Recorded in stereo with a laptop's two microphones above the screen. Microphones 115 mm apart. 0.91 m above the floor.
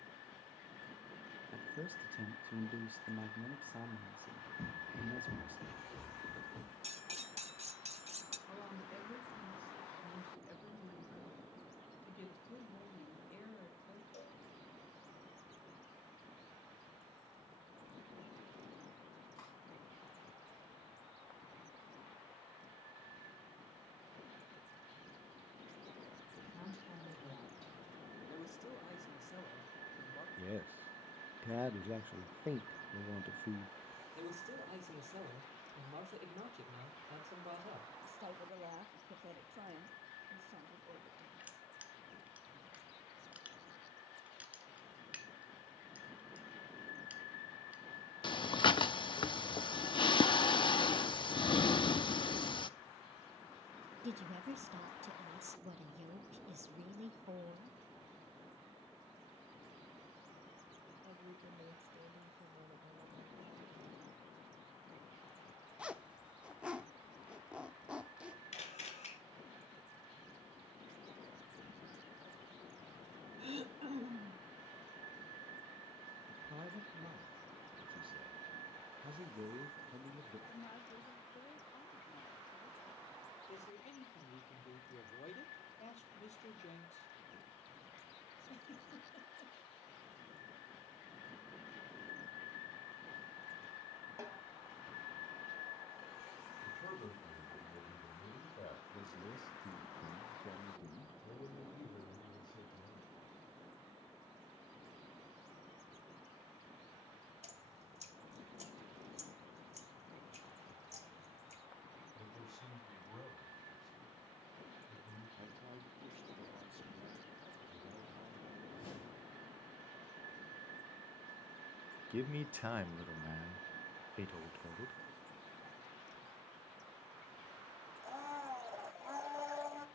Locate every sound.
1.5 s a man speaking: 15° right (ahead or behind), 1.2 m
4.6 s footsteps: 25° right (ahead or behind), 1.0 m; by 6.7 s 15° left (ahead or behind), 2.5 m
6.8 s cutlery clinking: 70° right (ahead or behind), 0.7 m
8.5 s a woman speaking: 15° left (ahead or behind), 2 m
14.1 s a cowbell: 75° left (ahead or behind), 1.4 m
19.4 s cutlery clinking: 30° left (ahead or behind), 4.5 m
26.3 s a woman speaking: 5° left (ahead or behind), 6.5 m
28.3 s a man speaking: 30° left (ahead or behind), 1.1 m
30.4 s a man speaking: 15° right (ahead or behind), 0.6 m
34.1 s a man speaking: 75° right (ahead or behind), 3 m
38.0 s a woman speaking: 65° right (ahead or behind), 1.4 m
41.4 s crushing: 15° right (ahead or behind), 1.8 m
48.2 s breathing: 45° left (ahead or behind), 0.7 m
54.0 s a woman speaking: 70° right (ahead or behind), 1.0 m
61.0 s a woman speaking: 60° right (ahead or behind), 0.9 m
65.8 s a zipper: 10° right (ahead or behind), 0.9 m
68.5 s a camera shutter: 75° left (ahead or behind), 3.5 m
73.4 s throat clearing: 60° right (ahead or behind), 0.8 m
76.3 s a man speaking: 50° right (ahead or behind), 1.2 m
80.5 s a woman speaking: 40° left (ahead or behind), 1.4 m
83.5 s a man speaking: 80° left, 2.0 m
88.5 s a giggle: 60° left (ahead or behind), 1.7 m
94.2 s a snare drum: 25° right (ahead or behind), 2.5 m
96.6 s a man speaking: 80° left, 5.5 m
98.9 s a man speaking: 35° left (ahead or behind), 1.0 m
101.2 s a man speaking: 40° left (ahead or behind), 3 m
107.4 s dripping: 75° right (ahead or behind), 2.5 m
112.2 s a man speaking: centre (ahead or behind), 6.5 m
115.4 s a man speaking: 60° right (ahead or behind), 1.8 m
118.7 s a whoosh: 50° left (ahead or behind), 7.5 m
122.1 s a man speaking: 15° right (ahead or behind), 0.8 m
128.0 s a blender: 25° right (ahead or behind), 1.0 m